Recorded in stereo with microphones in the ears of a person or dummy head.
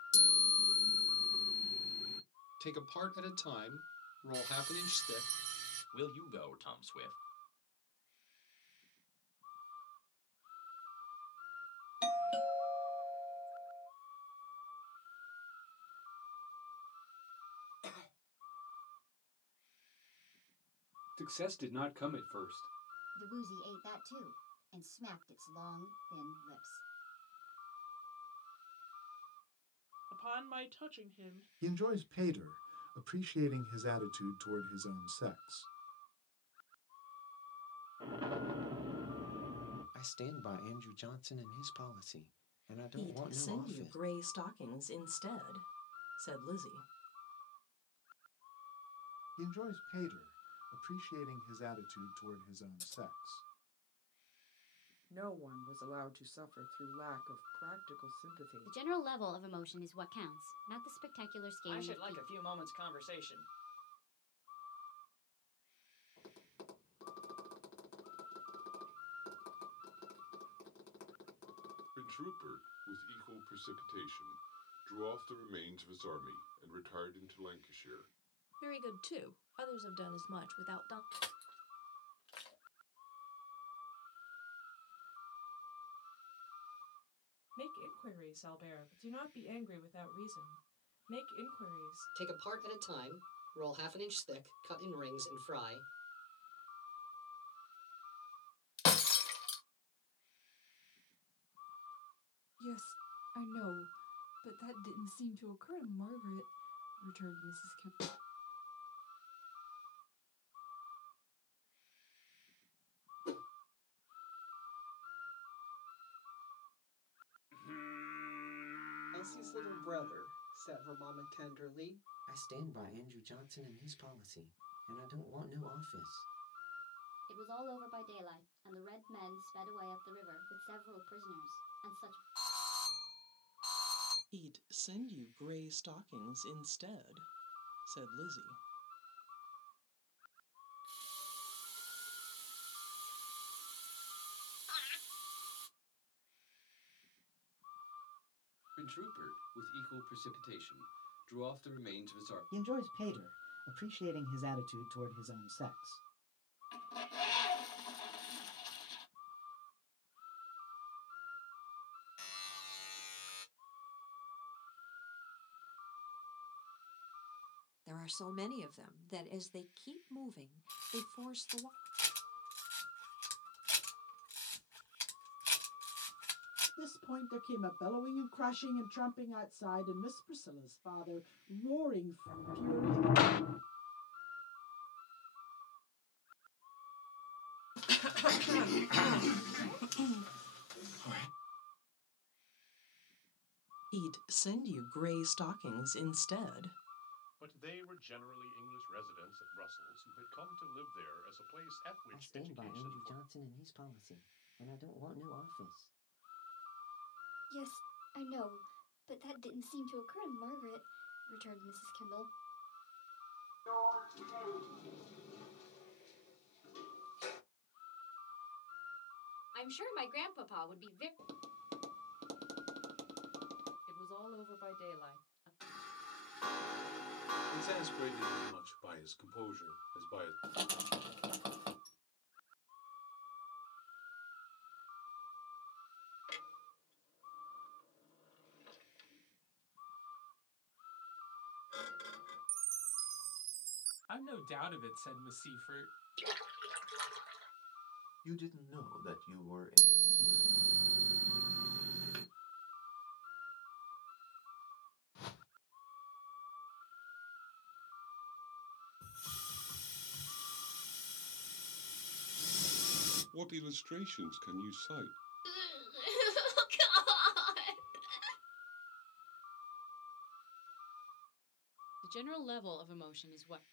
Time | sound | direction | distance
0.1 | a chime | 45° left (ahead or behind) | 1.2 m
2.6 | a man speaking | 65° left (ahead or behind) | 1.4 m
4.3 | a bell | 50° right (ahead or behind) | 0.9 m
5.9 | a man speaking | 70° left (ahead or behind) | 1.4 m
12.0 | a doorbell | 10° right (ahead or behind) | 0.9 m
17.8 | a cough | 55° left (ahead or behind) | 2 m
21.2 | a man speaking | 20° right (ahead or behind) | 0.9 m
23.1 | a woman speaking | 10° right (ahead or behind) | 1.1 m
30.1 | a woman speaking | 45° right (ahead or behind) | 0.7 m
31.6 | a man speaking | 75° right (ahead or behind) | 0.7 m
38.0 | an explosion | 30° right (ahead or behind) | 0.8 m
39.9 | a man speaking | 70° left (ahead or behind) | 0.8 m
43.0 | a woman speaking | 60° left (ahead or behind) | 1.3 m
49.4 | a man speaking | 65° left (ahead or behind) | 1.1 m
52.8 | scissors | 70° left (ahead or behind) | 1.7 m
55.1 | a woman speaking | 25° right (ahead or behind) | 0.7 m
58.6 | a woman speaking | 45° left (ahead or behind) | 0.8 m
61.6 | a man speaking | 40° left (ahead or behind) | 1.4 m
66.2 | tapping | 45° left (ahead or behind) | 1.9 m
72.0 | a man speaking | 30° right (ahead or behind) | 1.1 m
78.6 | a woman speaking | 70° left (ahead or behind) | 0.8 m
81.1 | crushing | 20° left (ahead or behind) | 1.3 m
87.6 | a woman speaking | 40° left (ahead or behind) | 1.4 m
92.2 | a man speaking | 30° right (ahead or behind) | 1.1 m
98.8 | breaking glass | 40° left (ahead or behind) | 1.5 m
102.6 | a woman speaking | 70° left (ahead or behind) | 1.3 m
108.0 | a snare drum | 65° left (ahead or behind) | 1.7 m
113.2 | a whoosh | 50° left (ahead or behind) | 2 m
117.5 | singing | 60° left (ahead or behind) | 1.5 m
119.1 | a woman speaking | 65° left (ahead or behind) | 1.9 m
122.3 | a man speaking | 45° right (ahead or behind) | 1.2 m
127.3 | a woman speaking | 35° right (ahead or behind) | 0.9 m
132.3 | a doorbell | 20° left (ahead or behind) | 1.6 m
134.3 | a woman speaking | 30° right (ahead or behind) | 0.5 m
140.8 | a running tap | 35° right (ahead or behind) | 0.8 m
144.7 | laughter | 85° left | 1.9 m
148.8 | a man speaking | 75° left (ahead or behind) | 1.7 m
152.5 | a man speaking | 35° right (ahead or behind) | 0.6 m
156.7 | a bird | 30° left (ahead or behind) | 0.7 m
162.2 | a buzzer | 35° left (ahead or behind) | 1.6 m
167.9 | a woman speaking | centre (ahead or behind) | 0.6 m
170.7 | a camera shutter | 10° left (ahead or behind) | 1.3 m
176.8 | a woman speaking | 75° left (ahead or behind) | 1.3 m
182.3 | a sliding door | 45° left (ahead or behind) | 0.5 m
187.8 | throat clearing | 75° left (ahead or behind) | 1.4 m
193.9 | a woman speaking | 75° left (ahead or behind) | 0.8 m
197.4 | a man speaking | centre (ahead or behind) | 1.3 m
202.1 | a man speaking | 65° left (ahead or behind) | 0.9 m
207.5 | a woman speaking | 65° left (ahead or behind) | 2 m
213.7 | a sliding door | 45° left (ahead or behind) | 1.1 m
219.5 | a woman speaking | 65° left (ahead or behind) | 1.9 m
221.2 | tapping | 30° right (ahead or behind) | 0.6 m
223.9 | a woman speaking | 40° left (ahead or behind) | 1.4 m
225.6 | a chime | 5° right (ahead or behind) | 1.3 m
227.5 | a man speaking | 60° left (ahead or behind) | 2.0 m
230.4 | writing | 30° right (ahead or behind) | 1.4 m
231.8 | a squeak | 60° left (ahead or behind) | 2.0 m
236.3 | a clunk | 45° left (ahead or behind) | 1.4 m
242.5 | a chime | 50° right (ahead or behind) | 0.7 m
244.1 | a man speaking | 45° left (ahead or behind) | 1.6 m
246.2 | a splash | 50° right (ahead or behind) | 0.9 m
248.2 | a man speaking | 15° left (ahead or behind) | 1.2 m
249.8 | a chime | 65° right (ahead or behind) | 0.7 m
255.2 | a whoosh | 65° left (ahead or behind) | 0.5 m
259.0 | a hiss | 60° left (ahead or behind) | 1.8 m
263.3 | a man speaking | 35° right (ahead or behind) | 0.6 m
265.4 | crying | 60° left (ahead or behind) | 1.6 m
272.0 | a woman speaking | 55° left (ahead or behind) | 0.8 m